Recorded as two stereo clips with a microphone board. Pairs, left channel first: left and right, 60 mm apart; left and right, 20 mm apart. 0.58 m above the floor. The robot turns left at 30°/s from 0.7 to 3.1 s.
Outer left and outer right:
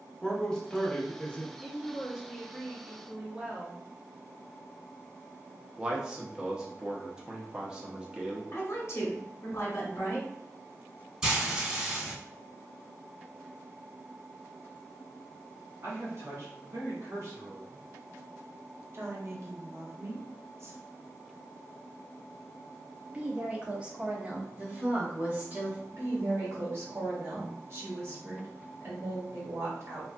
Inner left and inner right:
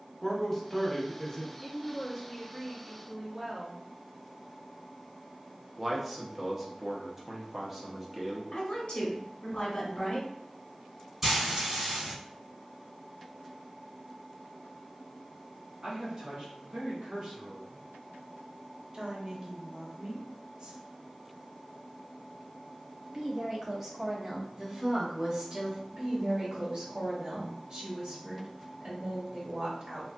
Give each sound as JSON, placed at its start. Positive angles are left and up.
{"t": 0.2, "sound": "a man speaking", "side_deg": 15, "distance_m": 0.8}
{"t": 1.6, "sound": "a woman speaking", "side_deg": -10, "distance_m": 0.9}
{"t": 5.8, "sound": "a man speaking", "side_deg": -15, "distance_m": 0.6}
{"t": 8.5, "sound": "a woman speaking", "side_deg": 55, "distance_m": 1.4}
{"t": 11.2, "sound": "frying", "side_deg": -15, "distance_m": 1.8}
{"t": 15.8, "sound": "a man speaking", "side_deg": -50, "distance_m": 1.6}
{"t": 18.9, "sound": "a woman speaking", "side_deg": -45, "distance_m": 0.8}
{"t": 23.1, "sound": "a woman speaking", "side_deg": -20, "distance_m": 0.6}
{"t": 24.6, "sound": "a woman speaking", "side_deg": -30, "distance_m": 1.2}
{"t": 25.9, "sound": "a woman speaking", "side_deg": -45, "distance_m": 1.1}